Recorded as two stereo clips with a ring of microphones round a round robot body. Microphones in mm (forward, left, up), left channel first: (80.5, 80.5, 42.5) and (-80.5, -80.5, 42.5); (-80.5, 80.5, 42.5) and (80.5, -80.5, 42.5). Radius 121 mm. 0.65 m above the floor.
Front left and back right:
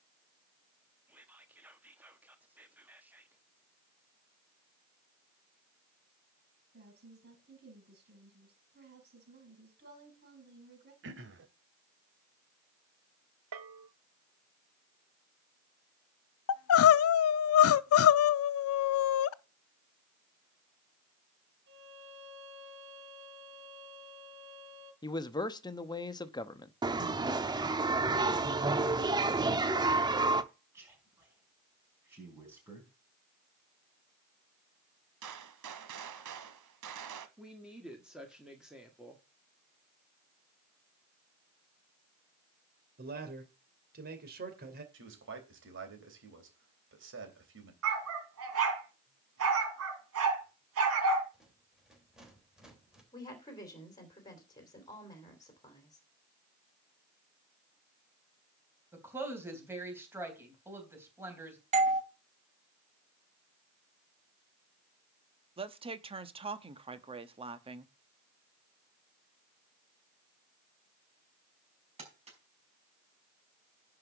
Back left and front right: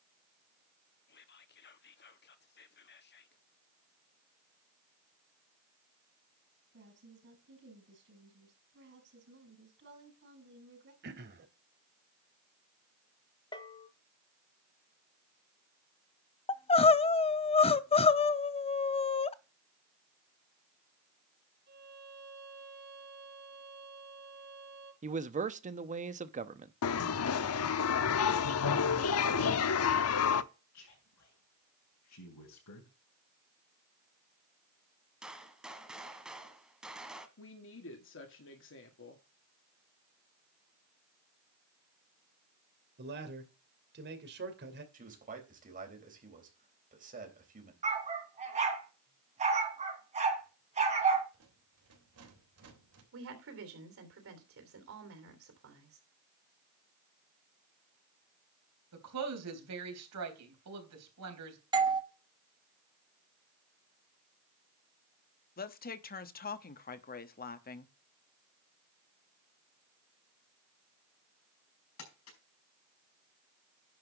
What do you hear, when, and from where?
1.1 s whispering: 145° left, 1.3 m
6.7 s a woman speaking: 85° right, 5 m
11.0 s throat clearing: 95° right, 1.2 m
13.5 s a bell: 155° right, 1.0 m
16.5 s crying: 70° left, 0.5 m
21.7 s a violin: 90° right, 2.5 m
25.0 s a man speaking: 15° right, 0.9 m
26.8 s a bell: 155° left, 0.8 m
30.7 s a man speaking: 150° left, 5 m
35.2 s a gunshot: 130° right, 1.2 m
37.4 s a woman speaking: 140° left, 1.7 m
43.0 s a man speaking: 85° right, 2.5 m
44.9 s a man speaking: 100° right, 3.5 m
47.8 s a dog barking: 105° right, 2.5 m
51.3 s a rattle: 45° right, 3.5 m
53.1 s a woman speaking: 30° right, 3 m
58.9 s a woman speaking: 55° right, 3.5 m
61.7 s a doorbell: 100° right, 1.2 m
65.6 s a woman speaking: 165° left, 1.1 m
72.0 s crumpling: 160° left, 4.5 m